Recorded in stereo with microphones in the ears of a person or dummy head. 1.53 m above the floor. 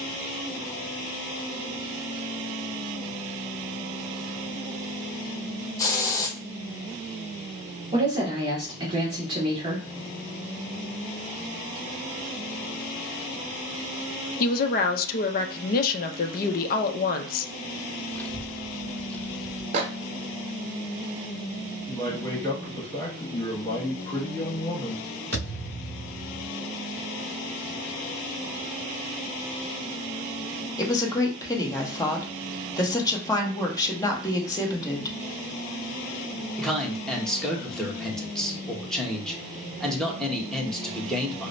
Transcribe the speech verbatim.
What is it? I asked, advancing to meet her. He was aroused to a recognition of their beauty all at once. You might wake up to the fact that you're a mighty pretty young woman. It was a great pity, I thought, that such a fine work should not be exhibited. The kind and scope of the repentance, or change, and not any end to be gained by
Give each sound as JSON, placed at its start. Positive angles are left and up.
{"t": 5.8, "sound": "a hiss", "side_deg": 15, "distance_m": 0.8}
{"t": 7.9, "sound": "a woman speaking", "side_deg": -30, "distance_m": 1.9}
{"t": 14.4, "sound": "a woman speaking", "side_deg": 50, "distance_m": 0.6}
{"t": 18.1, "sound": "a child speaking", "side_deg": 5, "distance_m": 0.5}
{"t": 19.7, "sound": "a microwave", "side_deg": -45, "distance_m": 0.7}
{"t": 21.9, "sound": "a man speaking", "side_deg": 15, "distance_m": 2.0}
{"t": 25.3, "sound": "a thud", "side_deg": 5, "distance_m": 2.5}
{"t": 30.8, "sound": "a woman speaking", "side_deg": 15, "distance_m": 1.0}
{"t": 36.6, "sound": "a man speaking", "side_deg": 0, "distance_m": 1.0}